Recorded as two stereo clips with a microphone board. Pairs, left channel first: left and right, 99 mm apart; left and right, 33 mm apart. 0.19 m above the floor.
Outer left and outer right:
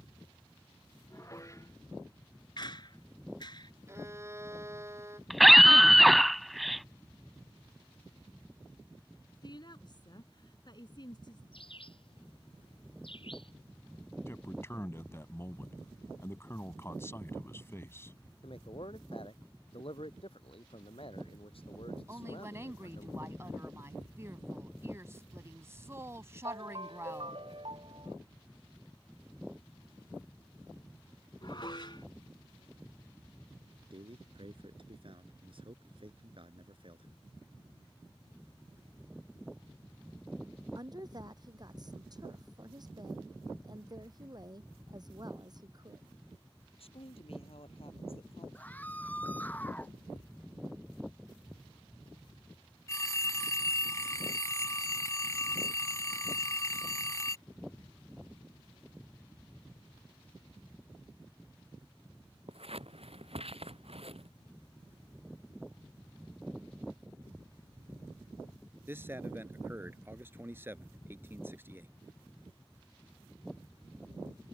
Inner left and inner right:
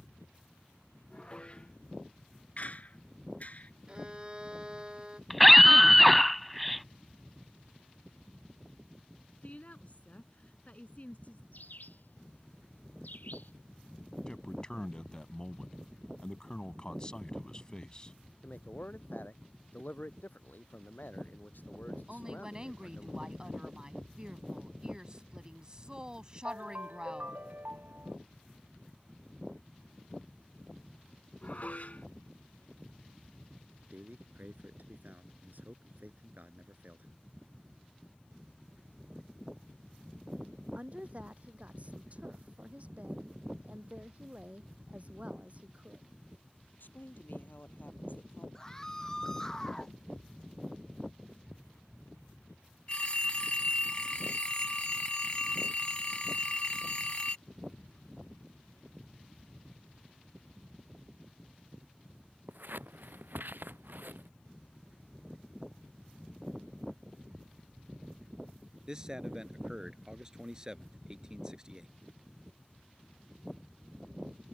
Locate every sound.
1.1 s dishes clattering: 30° left (ahead or behind)
2.6 s a squeak: 50° left (ahead or behind)
3.9 s a violin: 25° right (ahead or behind)
5.3 s a scream: centre (ahead or behind)
9.4 s a woman speaking: 50° left (ahead or behind)
11.5 s a bird: 60° left (ahead or behind)
14.3 s a man speaking: 25° left (ahead or behind)
18.4 s a man speaking: 65° left (ahead or behind)
22.1 s a woman speaking: 25° right (ahead or behind)
26.4 s a ringtone: 60° right (ahead or behind)
31.4 s dishes clattering: 50° left (ahead or behind)
33.9 s a man speaking: 60° right (ahead or behind)
40.8 s a woman speaking: 45° right (ahead or behind)
46.7 s a woman speaking: 70° left (ahead or behind)
48.5 s a scream: 15° left (ahead or behind)
52.9 s a phone ringing: 30° left (ahead or behind)
62.5 s scissors: 75° right (ahead or behind)
68.9 s a man speaking: 20° right (ahead or behind)